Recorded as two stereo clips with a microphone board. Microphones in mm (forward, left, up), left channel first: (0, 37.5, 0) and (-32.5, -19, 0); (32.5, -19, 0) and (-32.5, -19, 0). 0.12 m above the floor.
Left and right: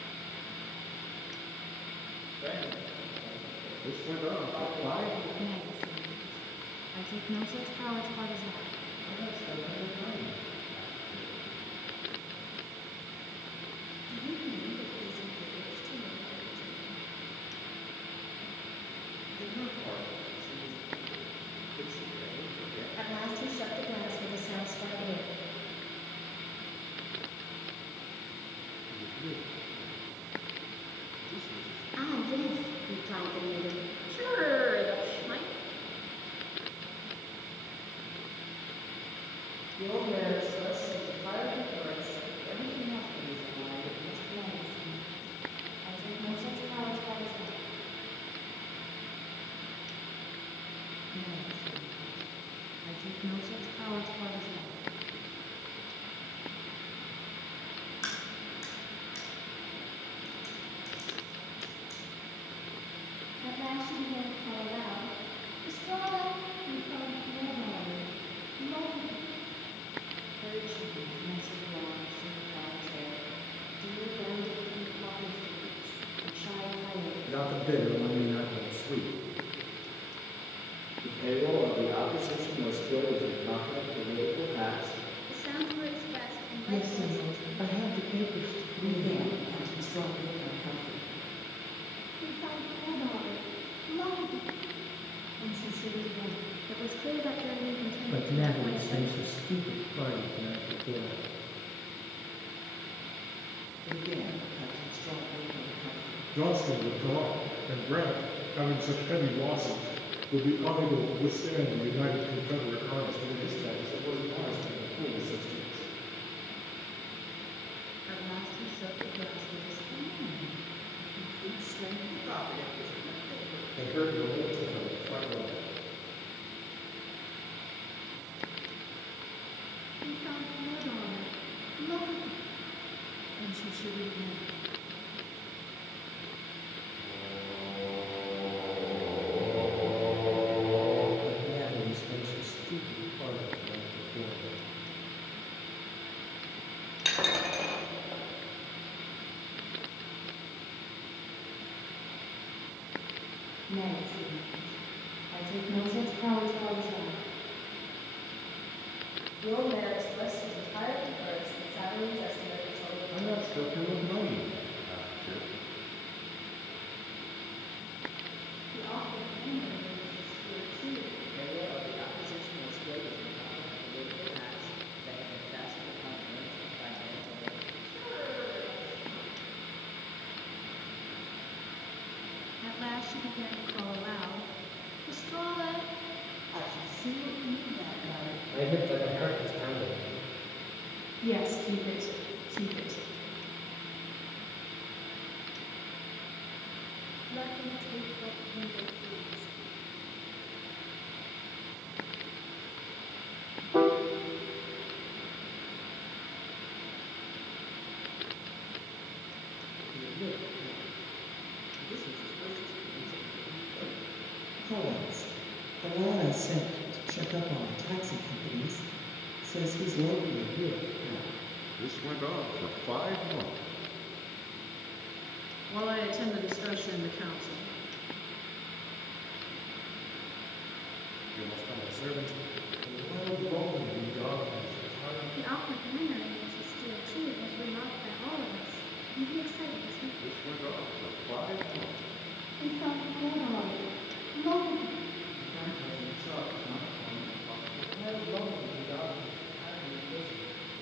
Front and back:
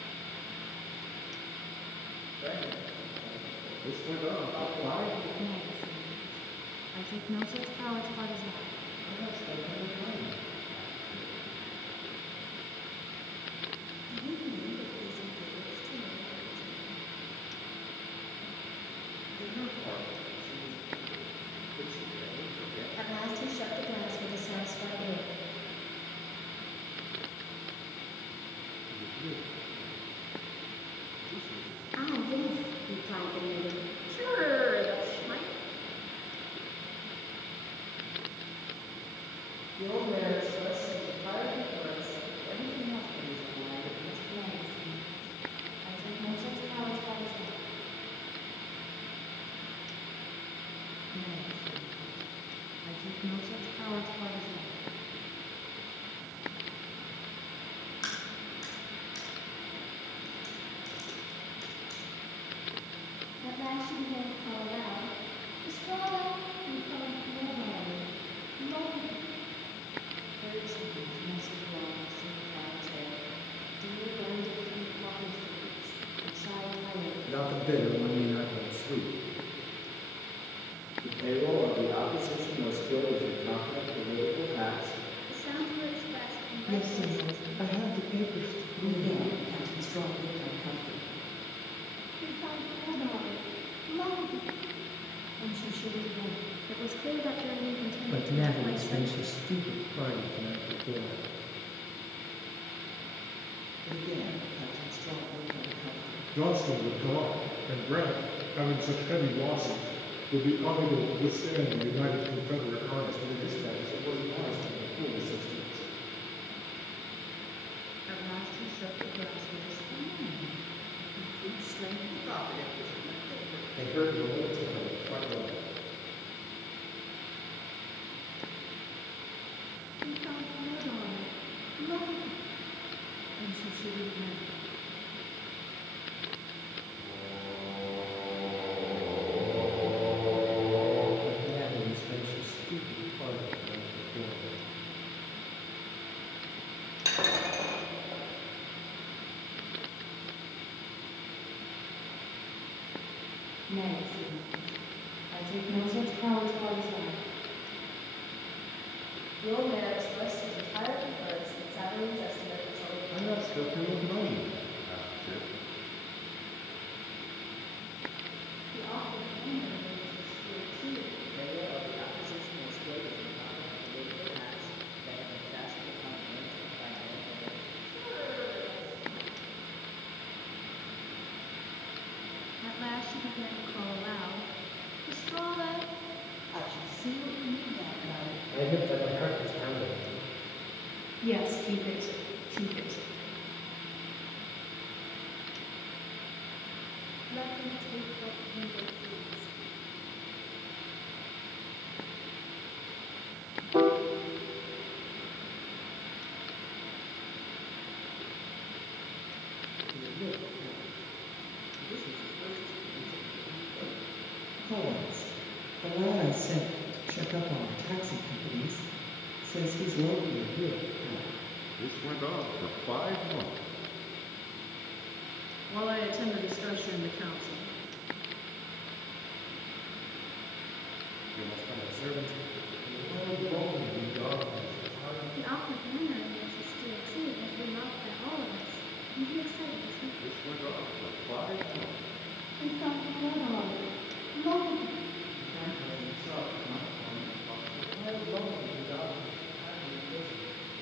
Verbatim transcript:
I take no such coward's part as that. Do you mean that he is engaged to your marriage? In her heart, she is eager. Could she ever forget? At last he shut the glass with a satisfied look. Ah, yes, replied the maiden. Sure, that's mine. The old marriage thus seemed entirely worse. Everything else but his own life at this point. I take no such coward's part as that. Yes, I take no such coward's part as that. At last she began to call aloud. Estrada, we found nobody. Nobody. Very cheaply, Master Blanc signified a chair. Dear rounded three coffee figures, and shy higher. Without the bitter, one may not know the sweet. The payroll of the opposition was filled with incompetent political hacks. The sounds were expressed in right. Yes, senor. I have the papers to prove it. Again, Captain Estrada looked uncomfortable. We found nobody. Nobody. And she shivered again. It was clear that journey continued. But Natalie spends her stupid party the night before. But again, Captain Estrada looked uncomfortable. Johnston would come up, and Grant, having such heavy losses, would be unable to withstand the united Confederate army. As for the dispatches, it wasn't wise for them to fool with such things. At last he shut the glass with a smile. The complete strength of the document was in my favor. They heard Raoul Torre at the front row. We found blood on it. Blood. And she shivered again. But Natalie spent her stupid party the night before. Nay, senors, I take no such coward's part as that. The old marriage thus was entirely reversed in Saturn's estimate until the I'm not spoken with money, asked Chip. The awkward owner raised a shrill cheer. The payroll of the opposition was filled with incompetent political hacks that had been fastened upon management by men of old. Sure, that's mine. At last she began to call aloud. Estrada! I should see what you mean that about it. I admit that my heart was pounding. Yes, keep it. Keep it. Let them take what you may please. You admit, Captain, this was your first experience of making a boat. Collins, the lad I sent to check up on the taxi companies, says he's locally here now. This went on for five months. While I attend the discussion in the council. You must come a servant. And the wild longing in the arms of time. The awkward manner in which his shrill cheer was remarked by all of us, even excited as we. This went on for five months. We found blood on it. Blood. The phantasm itself is not far from the wild longing in the arms of time and prison.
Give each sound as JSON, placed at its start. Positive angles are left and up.
{"t": 2.4, "sound": "a man speaking", "azimuth_deg": 155, "distance_m": 3.5}
{"t": 3.8, "sound": "a man speaking", "azimuth_deg": 180, "distance_m": 1.4}
{"t": 5.4, "sound": "a woman speaking", "azimuth_deg": -155, "distance_m": 1.1}
{"t": 9.1, "sound": "a man speaking", "azimuth_deg": 90, "distance_m": 3.0}
{"t": 14.1, "sound": "a woman speaking", "azimuth_deg": 155, "distance_m": 3.0}
{"t": 19.4, "sound": "a man speaking", "azimuth_deg": 40, "distance_m": 2.0}
{"t": 23.0, "sound": "a woman speaking", "azimuth_deg": 15, "distance_m": 2.5}
{"t": 28.9, "sound": "a man speaking", "azimuth_deg": 150, "distance_m": 1.9}
{"t": 32.0, "sound": "a woman speaking", "azimuth_deg": -25, "distance_m": 1.5}
{"t": 34.1, "sound": "a woman speaking", "azimuth_deg": -165, "distance_m": 1.3}
{"t": 39.8, "sound": "a woman speaking", "azimuth_deg": 150, "distance_m": 3.0}
{"t": 42.3, "sound": "a woman speaking", "azimuth_deg": -140, "distance_m": 4.0}
{"t": 44.3, "sound": "a woman speaking", "azimuth_deg": -165, "distance_m": 4.5}
{"t": 51.1, "sound": "a woman speaking", "azimuth_deg": -45, "distance_m": 1.3}
{"t": 58.0, "sound": "a crack", "azimuth_deg": 20, "distance_m": 2.5}
{"t": 63.4, "sound": "a woman speaking", "azimuth_deg": -80, "distance_m": 2.5}
{"t": 66.7, "sound": "a woman speaking", "azimuth_deg": 170, "distance_m": 2.0}
{"t": 70.4, "sound": "a woman speaking", "azimuth_deg": 170, "distance_m": 2.5}
{"t": 77.3, "sound": "a man speaking", "azimuth_deg": 30, "distance_m": 1.9}
{"t": 81.0, "sound": "a man speaking", "azimuth_deg": -145, "distance_m": 4.0}
{"t": 85.3, "sound": "a woman speaking", "azimuth_deg": 160, "distance_m": 1.9}
{"t": 86.7, "sound": "a woman speaking", "azimuth_deg": -65, "distance_m": 2.5}
{"t": 88.8, "sound": "a woman speaking", "azimuth_deg": 95, "distance_m": 4.5}
{"t": 92.2, "sound": "a woman speaking", "azimuth_deg": 85, "distance_m": 3.0}
{"t": 96.7, "sound": "a woman speaking", "azimuth_deg": -125, "distance_m": 1.1}
{"t": 98.1, "sound": "a man speaking", "azimuth_deg": 80, "distance_m": 1.3}
{"t": 103.9, "sound": "a woman speaking", "azimuth_deg": 175, "distance_m": 3.0}
{"t": 106.3, "sound": "a man speaking", "azimuth_deg": -145, "distance_m": 1.4}
{"t": 113.0, "sound": "a man speaking", "azimuth_deg": -150, "distance_m": 4.0}
{"t": 118.1, "sound": "a woman speaking", "azimuth_deg": 70, "distance_m": 2.0}
{"t": 119.9, "sound": "a woman speaking", "azimuth_deg": -100, "distance_m": 2.0}
{"t": 122.1, "sound": "a man speaking", "azimuth_deg": -100, "distance_m": 1.9}
{"t": 123.8, "sound": "a man speaking", "azimuth_deg": 60, "distance_m": 2.5}
{"t": 130.0, "sound": "a woman speaking", "azimuth_deg": 140, "distance_m": 1.4}
{"t": 137.0, "sound": "singing", "azimuth_deg": 135, "distance_m": 3.0}
{"t": 141.2, "sound": "a man speaking", "azimuth_deg": 60, "distance_m": 3.0}
{"t": 147.1, "sound": "dishes clattering", "azimuth_deg": 155, "distance_m": 2.5}
{"t": 153.7, "sound": "a woman speaking", "azimuth_deg": 105, "distance_m": 3.5}
{"t": 159.4, "sound": "a woman speaking", "azimuth_deg": 80, "distance_m": 4.5}
{"t": 163.1, "sound": "a man speaking", "azimuth_deg": -80, "distance_m": 2.0}
{"t": 168.7, "sound": "a woman speaking", "azimuth_deg": 50, "distance_m": 3.0}
{"t": 171.2, "sound": "a man speaking", "azimuth_deg": 160, "distance_m": 1.9}
{"t": 177.8, "sound": "a woman speaking", "azimuth_deg": -150, "distance_m": 4.0}
{"t": 182.6, "sound": "a woman speaking", "azimuth_deg": -50, "distance_m": 1.1}
{"t": 186.5, "sound": "a woman speaking", "azimuth_deg": -100, "distance_m": 3.0}
{"t": 188.5, "sound": "a man speaking", "azimuth_deg": -40, "distance_m": 3.0}
{"t": 191.2, "sound": "a woman speaking", "azimuth_deg": 60, "distance_m": 3.0}
{"t": 197.3, "sound": "a woman speaking", "azimuth_deg": 40, "distance_m": 2.0}
{"t": 203.7, "sound": "a piano", "azimuth_deg": -175, "distance_m": 1.1}
{"t": 209.9, "sound": "a man speaking", "azimuth_deg": 140, "distance_m": 2.0}
{"t": 214.6, "sound": "a woman speaking", "azimuth_deg": -130, "distance_m": 2.0}
{"t": 220.3, "sound": "a man speaking", "azimuth_deg": -120, "distance_m": 2.0}
{"t": 221.8, "sound": "a man speaking", "azimuth_deg": -40, "distance_m": 1.2}
{"t": 225.7, "sound": "a woman speaking", "azimuth_deg": -170, "distance_m": 1.6}
{"t": 231.3, "sound": "a man speaking", "azimuth_deg": 160, "distance_m": 1.7}
{"t": 232.8, "sound": "a man speaking", "azimuth_deg": 145, "distance_m": 3.5}
{"t": 235.4, "sound": "a woman speaking", "azimuth_deg": 175, "distance_m": 1.4}
{"t": 240.2, "sound": "a man speaking", "azimuth_deg": 30, "distance_m": 1.6}
{"t": 242.6, "sound": "a woman speaking", "azimuth_deg": 40, "distance_m": 3.5}
{"t": 245.3, "sound": "a man speaking", "azimuth_deg": 160, "distance_m": 3.5}
{"t": 247.8, "sound": "a man speaking", "azimuth_deg": 115, "distance_m": 4.5}